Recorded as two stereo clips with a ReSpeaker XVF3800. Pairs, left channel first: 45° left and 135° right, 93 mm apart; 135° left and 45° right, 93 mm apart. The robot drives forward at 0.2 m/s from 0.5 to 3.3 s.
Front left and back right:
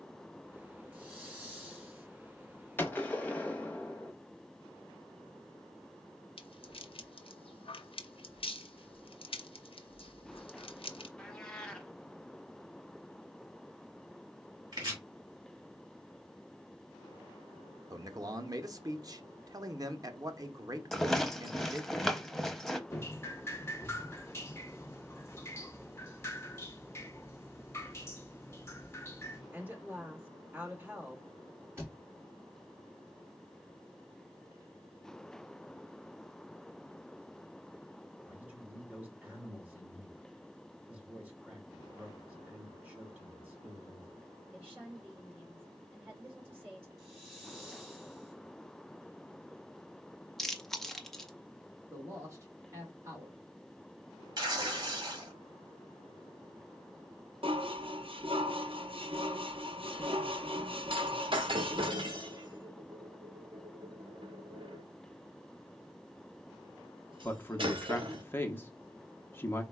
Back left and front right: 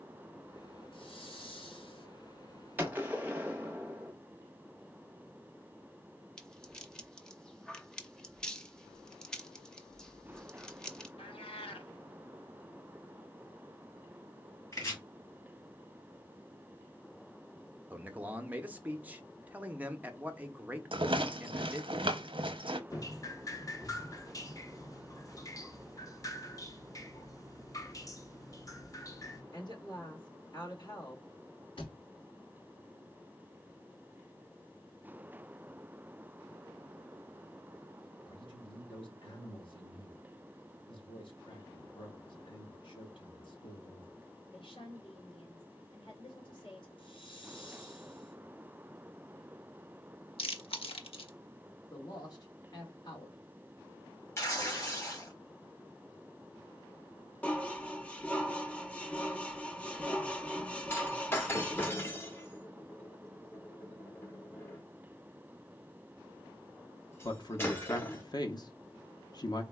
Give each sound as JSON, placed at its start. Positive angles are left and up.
{"t": 0.9, "sound": "a hiss", "azimuth_deg": 150, "distance_m": 2.5}
{"t": 2.8, "sound": "a gunshot", "azimuth_deg": 0, "distance_m": 0.9}
{"t": 6.4, "sound": "a rattle", "azimuth_deg": 55, "distance_m": 0.6}
{"t": 11.2, "sound": "a cat meowing", "azimuth_deg": 125, "distance_m": 0.8}
{"t": 14.7, "sound": "chopping", "azimuth_deg": -175, "distance_m": 2.0}
{"t": 17.9, "sound": "a man speaking", "azimuth_deg": -110, "distance_m": 0.6}
{"t": 20.9, "sound": "a rattle", "azimuth_deg": -40, "distance_m": 0.5}
{"t": 22.9, "sound": "dripping", "azimuth_deg": 95, "distance_m": 0.7}
{"t": 29.5, "sound": "a woman speaking", "azimuth_deg": 160, "distance_m": 1.5}
{"t": 31.8, "sound": "a thud", "azimuth_deg": 165, "distance_m": 2.5}
{"t": 38.2, "sound": "a man speaking", "azimuth_deg": 155, "distance_m": 2.0}
{"t": 44.5, "sound": "a woman speaking", "azimuth_deg": 160, "distance_m": 2.5}
{"t": 47.0, "sound": "a hiss", "azimuth_deg": 135, "distance_m": 1.5}
{"t": 50.4, "sound": "chewing", "azimuth_deg": 130, "distance_m": 0.7}
{"t": 51.9, "sound": "a man speaking", "azimuth_deg": 175, "distance_m": 1.6}
{"t": 54.4, "sound": "tearing paper", "azimuth_deg": -170, "distance_m": 1.6}
{"t": 57.4, "sound": "dishes clattering", "azimuth_deg": -150, "distance_m": 0.6}
{"t": 60.9, "sound": "breaking glass", "azimuth_deg": -160, "distance_m": 0.9}
{"t": 67.2, "sound": "a man speaking", "azimuth_deg": 105, "distance_m": 0.8}